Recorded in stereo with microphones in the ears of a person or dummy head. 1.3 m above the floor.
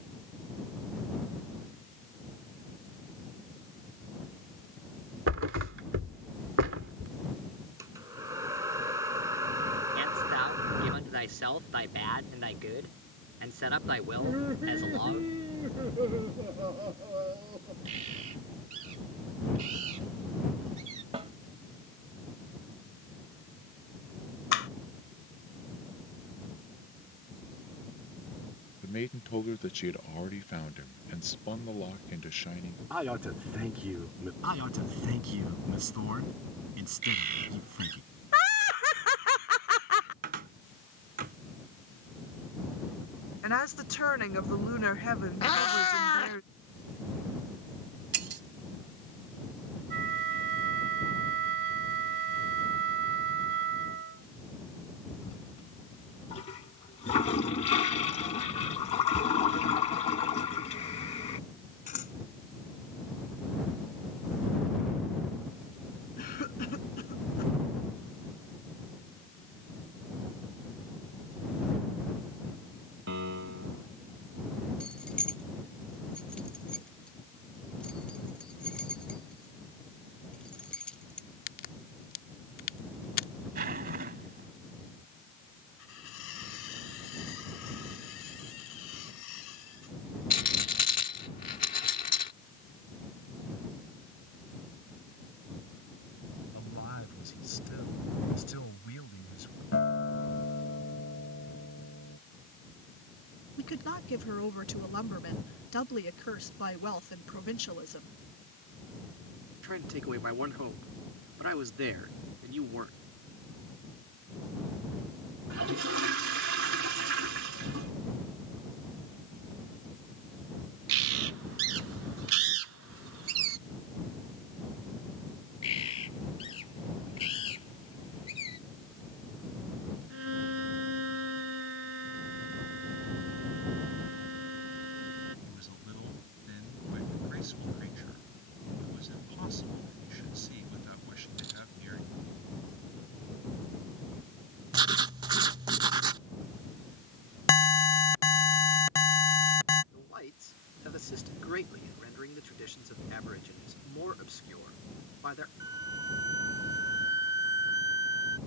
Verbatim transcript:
Canst thou give unto thyself thy bad and thy good, and set up thy will as a log? The maiden told her that she had already found him, and spun the lock into shining. I ought to thank you, I ought to thank you, Miss Thorne, instead of you Frankie. And as the turning of the lunar heaven hovers in there. We could not give her over to a lumberman, doubly accursed by wealth and provincialism. I tried to take away my one hope, but I was there, and you weren't. Assisted greatly in rendering the traditions of the Aborigines more obscure by their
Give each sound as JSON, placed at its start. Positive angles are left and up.
{"t": 5.3, "sound": "a thud", "side_deg": -70}
{"t": 7.8, "sound": "a hair dryer", "side_deg": -15}
{"t": 9.9, "sound": "a man speaking", "side_deg": -70}
{"t": 14.2, "sound": "laughter", "side_deg": -25}
{"t": 17.9, "sound": "a bird", "side_deg": -40}
{"t": 21.1, "sound": "a snare drum", "side_deg": -25}
{"t": 24.5, "sound": "a clap", "side_deg": 60}
{"t": 28.8, "sound": "a man speaking", "side_deg": 40}
{"t": 32.9, "sound": "a man speaking", "side_deg": -10}
{"t": 34.4, "sound": "a man speaking", "side_deg": -85}
{"t": 37.0, "sound": "a bird", "side_deg": -45}
{"t": 38.3, "sound": "laughter", "side_deg": 45}
{"t": 40.2, "sound": "a cupboard door", "side_deg": -45}
{"t": 43.4, "sound": "a woman speaking", "side_deg": 65}
{"t": 45.4, "sound": "a cat meowing", "side_deg": 35}
{"t": 48.1, "sound": "breaking glass", "side_deg": -60}
{"t": 49.9, "sound": "a flute", "side_deg": -65}
{"t": 55.1, "sound": "a toilet flushing", "side_deg": 35}
{"t": 61.9, "sound": "scissors", "side_deg": 35}
{"t": 66.2, "sound": "a cough", "side_deg": 40}
{"t": 73.1, "sound": "a piano", "side_deg": -60}
{"t": 74.8, "sound": "keys jangling", "side_deg": 5}
{"t": 81.5, "sound": "a crack", "side_deg": 50}
{"t": 83.5, "sound": "a zipper", "side_deg": -45}
{"t": 85.8, "sound": "cutlery clinking", "side_deg": 80}
{"t": 90.3, "sound": "a rattle", "side_deg": 35}
{"t": 96.5, "sound": "a man speaking", "side_deg": 75}
{"t": 99.7, "sound": "a guitar", "side_deg": 55}
{"t": 103.6, "sound": "a woman speaking", "side_deg": 75}
{"t": 109.6, "sound": "a man speaking", "side_deg": -80}
{"t": 115.5, "sound": "a toilet flushing", "side_deg": -65}
{"t": 120.9, "sound": "a bird", "side_deg": -85}
{"t": 125.6, "sound": "a bird", "side_deg": 25}
{"t": 130.1, "sound": "a violin", "side_deg": -85}
{"t": 135.4, "sound": "a man speaking", "side_deg": -75}
{"t": 141.4, "sound": "a camera shutter", "side_deg": -60}
{"t": 144.7, "sound": "writing", "side_deg": -25}
{"t": 147.5, "sound": "an alarm", "side_deg": 15}
{"t": 149.9, "sound": "a man speaking", "side_deg": 60}
{"t": 155.6, "sound": "a violin", "side_deg": -15}